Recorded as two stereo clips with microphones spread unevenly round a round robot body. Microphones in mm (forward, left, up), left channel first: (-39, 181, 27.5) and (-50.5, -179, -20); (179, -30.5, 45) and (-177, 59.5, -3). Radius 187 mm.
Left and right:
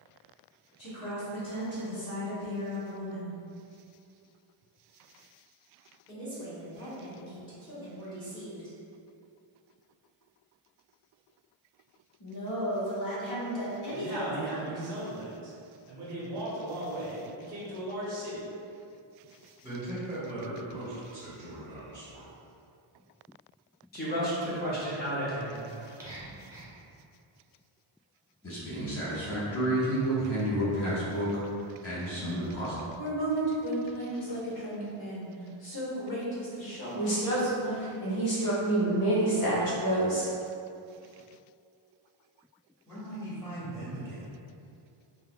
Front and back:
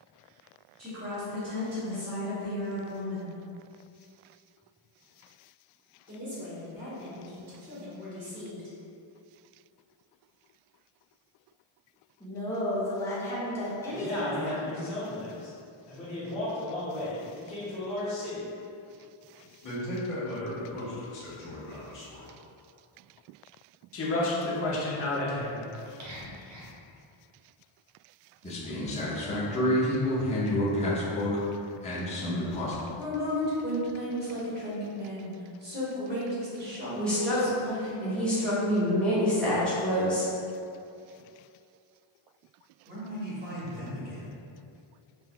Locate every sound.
0.8 s a woman speaking: 115° left, 1.6 m; by 3.4 s 145° left, 2.5 m
6.1 s a woman speaking: 165° left, 1.3 m
12.2 s a woman speaking: 75° left, 1.0 m
13.9 s a man speaking: 75° right, 1.2 m
19.6 s a man speaking: 5° right, 1.5 m
23.9 s a man speaking: 25° left, 0.8 m
25.8 s whispering: 170° right, 1.2 m
28.4 s a man speaking: 55° left, 0.8 m
33.0 s a woman speaking: 110° left, 1.6 m
37.0 s a woman speaking: 80° left, 1.2 m
42.9 s a man speaking: 175° left, 1.4 m